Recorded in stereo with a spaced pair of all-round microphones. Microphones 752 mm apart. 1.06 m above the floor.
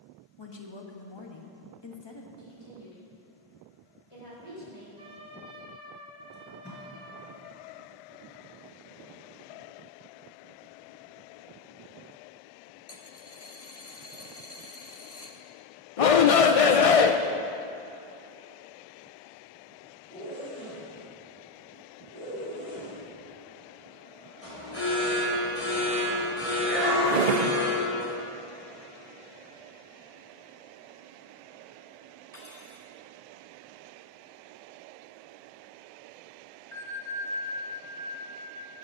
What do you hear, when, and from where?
0.4 s a woman speaking: 40° left (ahead or behind), 1.2 m
2.4 s a woman speaking: 45° left (ahead or behind), 4.5 m
5.0 s a trumpet: 75° right (ahead or behind), 1.1 m
6.3 s tape being pulled: 15° left (ahead or behind), 4 m
12.9 s a dropped coin: 20° left (ahead or behind), 0.6 m
16.0 s a shout: 55° left (ahead or behind), 0.6 m
20.1 s a zipper: 15° left (ahead or behind), 4 m
24.4 s an alarm: 20° left (ahead or behind), 4.5 m
27.0 s a drawer: 75° right (ahead or behind), 0.6 m
32.3 s cutlery clinking: 30° left (ahead or behind), 1.8 m
36.7 s a bell: 20° left (ahead or behind), 3 m